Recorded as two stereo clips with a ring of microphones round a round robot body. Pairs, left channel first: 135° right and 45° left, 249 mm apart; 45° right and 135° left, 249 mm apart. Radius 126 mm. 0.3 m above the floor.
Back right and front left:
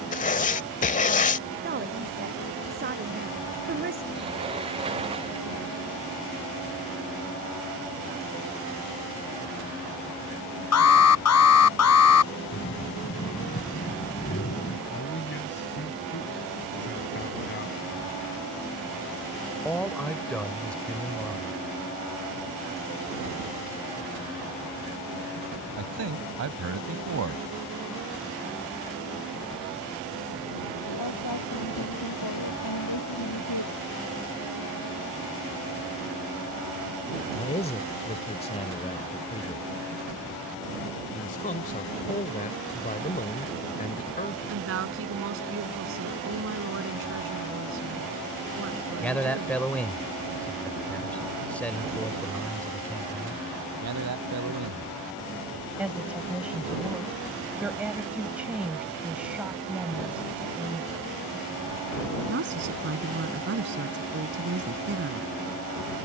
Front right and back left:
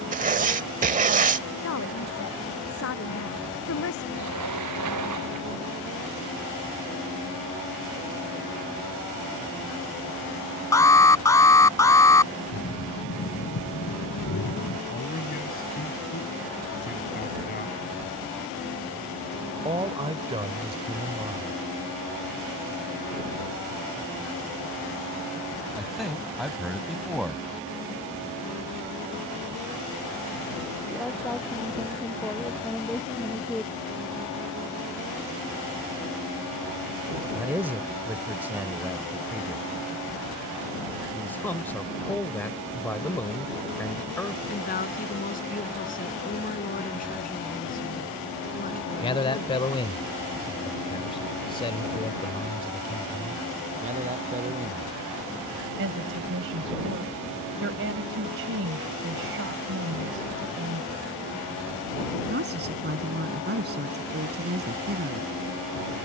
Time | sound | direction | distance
0.1 | writing | straight behind | ?
1.6 | a woman speaking | 10° right | ?
4.1 | a sliding door | 115° left | ?
10.7 | an alarm | 125° right | ?
12.5 | breathing | 85° right | ?
14.9 | a man speaking | 95° right | ?
19.6 | a man speaking | 150° left | ?
25.8 | a man speaking | 45° left | ?
30.9 | a woman speaking | 135° right | ?
37.3 | a man speaking | 155° right | ?
41.1 | a man speaking | 120° right | ?
44.5 | a woman speaking | 10° left | ?
49.0 | a man speaking | 60° right | ?
53.8 | a man speaking | 70° left | ?
55.8 | a woman speaking | 130° left | ?
62.3 | a woman speaking | 85° left | ?